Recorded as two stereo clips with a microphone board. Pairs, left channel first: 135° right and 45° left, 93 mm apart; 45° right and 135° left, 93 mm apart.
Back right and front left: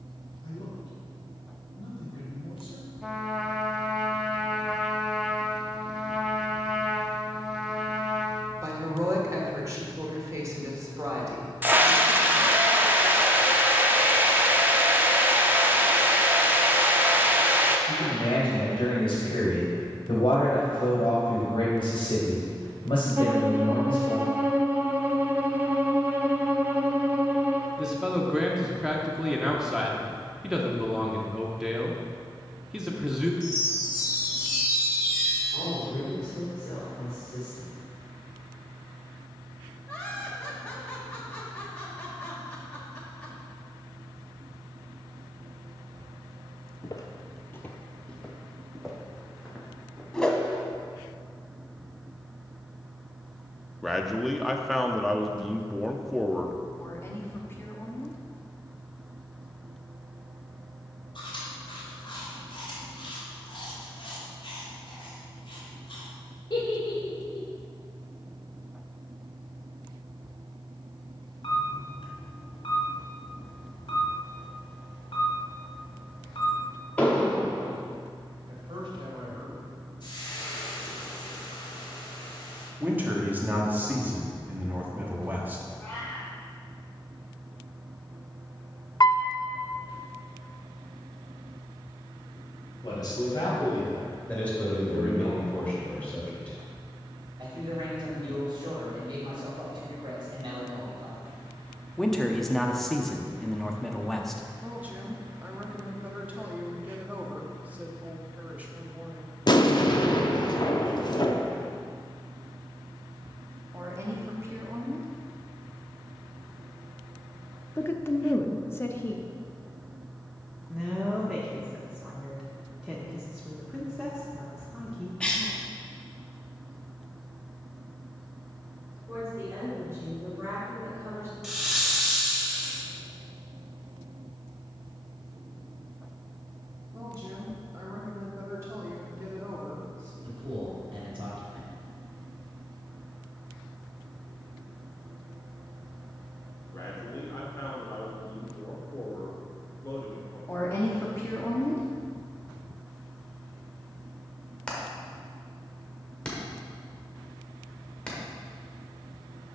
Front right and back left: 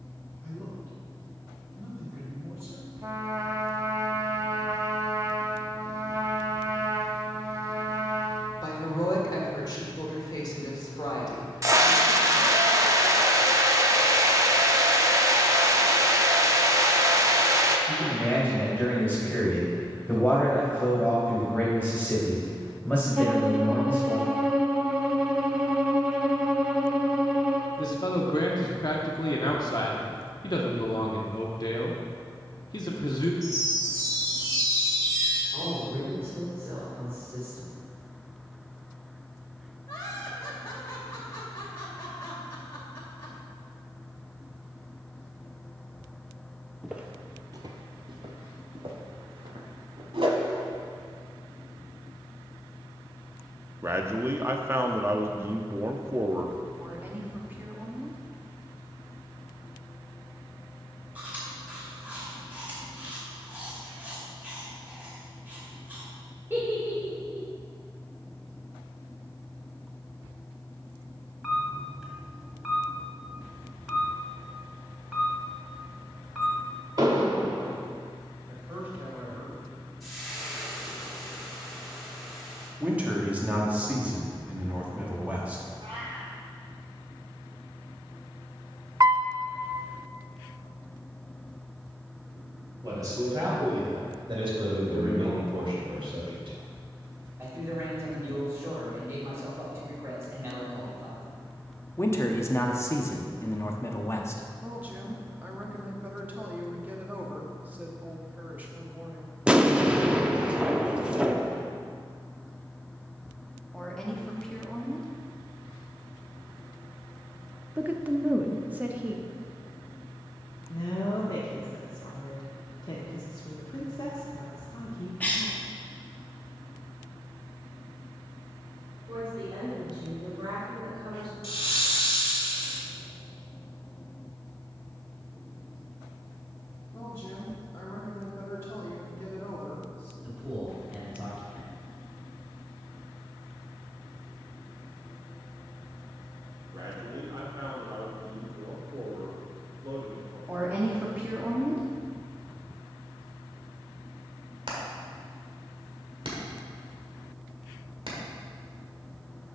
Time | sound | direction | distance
0.4 | a man speaking | 155° right | 3 m
3.0 | a trumpet | 125° left | 0.7 m
8.6 | a woman speaking | 5° right | 1.6 m
11.6 | a scream | 105° left | 0.8 m
17.9 | a man speaking | 130° right | 2 m
23.2 | a violin | 70° left | 0.6 m
27.8 | a man speaking | 35° right | 0.8 m
33.4 | a chime | straight behind | 2.5 m
35.5 | a man speaking | 165° right | 2 m
39.9 | laughter | 65° right | 1.1 m
46.8 | footsteps | 140° right | 0.8 m
50.1 | a whoosh | 145° left | 1.2 m
53.8 | a man speaking | 130° left | 0.6 m
56.8 | a woman speaking | 175° right | 1.0 m
61.1 | chewing | 150° right | 2.5 m
66.5 | a giggle | 160° right | 2 m
71.4 | a camera shutter | 140° right | 1.7 m
77.0 | an explosion | 155° left | 1.3 m
78.5 | a man speaking | 65° left | 2.5 m
80.0 | frying | 135° right | 1.8 m
82.8 | a man speaking | 85° left | 1.2 m
85.8 | a cat meowing | 150° left | 3 m
89.0 | a piano | 175° right | 0.5 m
92.8 | a man speaking | 175° right | 3 m
94.3 | a man speaking | 150° left | 2.5 m
97.4 | a man speaking | 75° left | 3 m
102.0 | a man speaking | 50° right | 0.6 m
104.6 | a woman speaking | 90° left | 0.9 m
109.5 | an explosion | 150° right | 0.6 m
113.7 | a woman speaking | 35° left | 1.1 m
117.8 | a woman speaking | 170° right | 0.6 m
120.7 | a woman speaking | 30° right | 1.0 m
125.2 | a cough | 75° right | 1.2 m
129.1 | a woman speaking | 105° left | 2.5 m
131.4 | a hiss | 40° right | 1.4 m
136.9 | a woman speaking | 10° left | 1.2 m
140.2 | a man speaking | 60° left | 2.5 m
146.7 | a man speaking | 170° left | 1.9 m
150.5 | a woman speaking | 175° right | 0.9 m
154.7 | hammering | 145° left | 1.6 m